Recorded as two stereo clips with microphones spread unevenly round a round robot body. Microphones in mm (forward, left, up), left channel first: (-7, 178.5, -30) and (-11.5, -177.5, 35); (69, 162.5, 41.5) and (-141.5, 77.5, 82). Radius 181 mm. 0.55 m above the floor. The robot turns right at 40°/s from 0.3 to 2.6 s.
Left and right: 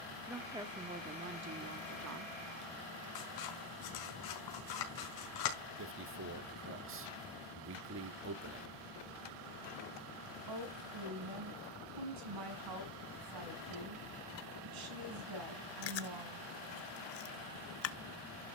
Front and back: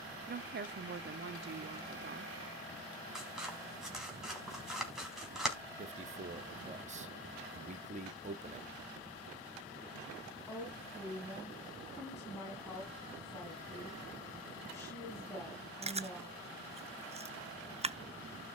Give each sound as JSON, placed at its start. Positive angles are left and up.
{"t": 0.3, "sound": "a woman speaking", "azimuth_deg": 170, "distance_m": 0.7}
{"t": 3.1, "sound": "scissors", "azimuth_deg": 115, "distance_m": 3.5}
{"t": 5.8, "sound": "a man speaking", "azimuth_deg": -120, "distance_m": 1.1}
{"t": 10.5, "sound": "a woman speaking", "azimuth_deg": -55, "distance_m": 4.5}
{"t": 15.8, "sound": "chewing", "azimuth_deg": 135, "distance_m": 0.9}